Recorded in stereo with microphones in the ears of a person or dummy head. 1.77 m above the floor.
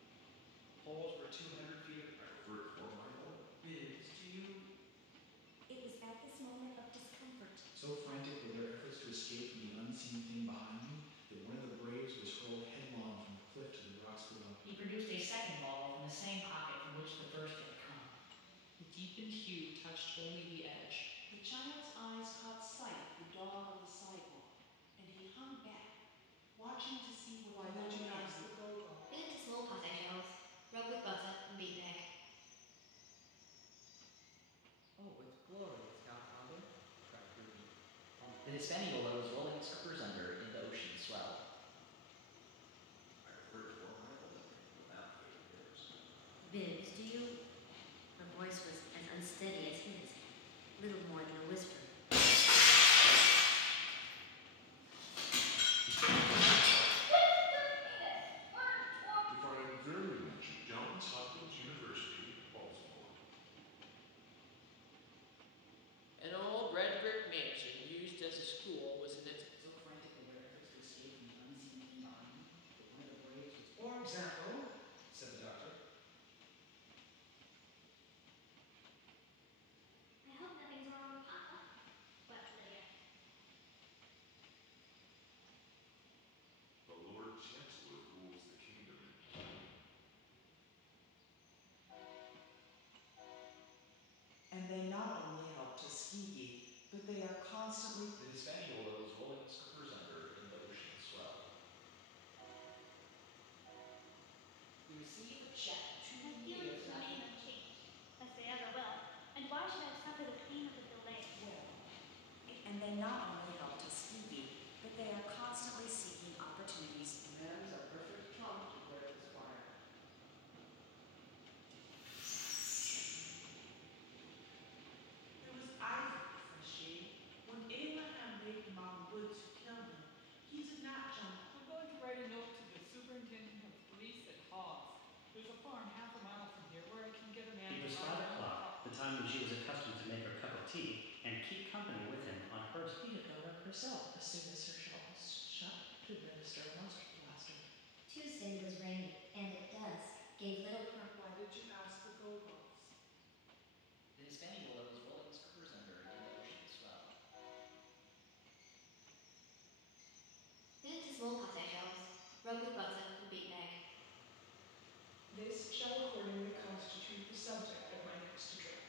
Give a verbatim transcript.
Poles were two hundred feet apart. For a four-mile Biz, do you... It was at this moment of discomfort. So frantic were their efforts to escape from the unseen thing behind me that one of the braves was hurled headlong from the cliff to the rocks below. He produced a second ball from the same pocket from which the first had come. The deepened hue touched only the edge. The child's eyes caught sight of the dog on the sidewalk, and he hung back, watching to see what the would you ask the go-go. Fill into small pate shells, rub with butter and beat the egg. Oh, it's glorious, Godfather, cried Ruby. The Hispaniola was rolling its scrubbers under in the ocean swell. I prefer to warm my own without those. Bibbs, do you... Her voice was as unsteady as his, little more than a whisper. Defined very much at Johns Hopkins University, Baltimore. An old red brick mansion used as a school was in its... So frantic aware efforts to escape from the unseen thing behind me that one of the braves was... For example, said the doctor. I hope nothing's wrong with Papa, wept Lydia. The Lord Chancellor rules the kingdom. And they not only help Tuskegee, but they are constantly... The Hispaniola was rolling its scrubbers under in the ocean swell. We received a check two years after... The name of change, as they ever will. And why should I suffer the pain of the delay? Well, and they not only help Tuskegee, but they are constantly seeking opportunities. Man's a perfect trump to wear the squire. It was Isaac, said she. When Abraham begged Mom Wood to kill him, he did not jump. I'm going to write a note to the superintendent of police at Hawes. There's a farm half a mile from here where I can get a man. It was five o'clock, the time when she was accustomed to make her cup of tea and keep company with him on her. She got up herself as soon as her shop was shut to register most plaster. Tuesday was rainy, and at dusk gave little proof. Why did you ask the go-go's? The Hispaniola was rolling its scrubbers under in the ocean swell. Fill into small pate shells, rub with butter and beat an egg. This shall accordingly constitute the subject of my next address.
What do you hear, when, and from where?
0.7 s a man speaking: 30° left (ahead or behind), 0.6 m
2.2 s a man speaking: 35° right (ahead or behind), 0.6 m
3.5 s a woman speaking: 70° right (ahead or behind), 1.8 m
5.7 s a woman speaking: 40° right (ahead or behind), 0.5 m
7.8 s a man speaking: 55° right (ahead or behind), 1.1 m
14.6 s a man speaking: 80° right, 1.4 m
18.8 s a woman speaking: 45° left (ahead or behind), 1.2 m
21.3 s a woman speaking: 20° left (ahead or behind), 1.7 m
27.5 s a woman speaking: centre (ahead or behind), 0.6 m
29.1 s a woman speaking: 45° right (ahead or behind), 0.9 m
35.0 s a man speaking: 45° right (ahead or behind), 0.5 m
38.5 s a man speaking: 35° right (ahead or behind), 0.5 m
43.2 s a man speaking: 10° left (ahead or behind), 0.9 m
46.4 s a woman speaking: 60° left (ahead or behind), 0.6 m
52.1 s breaking glass: 20° left (ahead or behind), 0.9 m
57.1 s a shout: 35° right (ahead or behind), 2.0 m
59.3 s a man speaking: 20° right (ahead or behind), 0.5 m
60.6 s a man speaking: 15° right (ahead or behind), 1.4 m
66.2 s a woman speaking: 60° left (ahead or behind), 0.6 m
69.6 s a man speaking: 55° right (ahead or behind), 1.0 m
73.8 s a man speaking: 10° left (ahead or behind), 1.5 m
80.2 s a woman speaking: 50° right (ahead or behind), 1.6 m
86.8 s a man speaking: 15° right (ahead or behind), 1.3 m
89.2 s a whoosh: 35° left (ahead or behind), 0.7 m
94.5 s a woman speaking: 60° left (ahead or behind), 0.6 m
98.2 s a man speaking: 50° right (ahead or behind), 1.1 m
104.9 s a man speaking: 40° right (ahead or behind), 1.2 m
106.2 s a woman speaking: 15° left (ahead or behind), 0.5 m
111.3 s a woman speaking: 40° left (ahead or behind), 0.8 m
112.7 s a woman speaking: 45° left (ahead or behind), 0.6 m
117.2 s a man speaking: 35° right (ahead or behind), 1.5 m
121.8 s a squeak: 10° right (ahead or behind), 1.2 m
125.4 s a woman speaking: 30° right (ahead or behind), 1.6 m
131.5 s a man speaking: 5° left (ahead or behind), 0.7 m
137.7 s a man speaking: 20° left (ahead or behind), 0.6 m
143.0 s a woman speaking: 55° right (ahead or behind), 0.6 m
148.1 s a woman speaking: 30° right (ahead or behind), 2.0 m
151.2 s a woman speaking: 35° left (ahead or behind), 0.7 m
154.2 s a man speaking: 40° left (ahead or behind), 1.1 m
160.8 s a woman speaking: 20° right (ahead or behind), 0.8 m
165.3 s a woman speaking: 15° left (ahead or behind), 1.5 m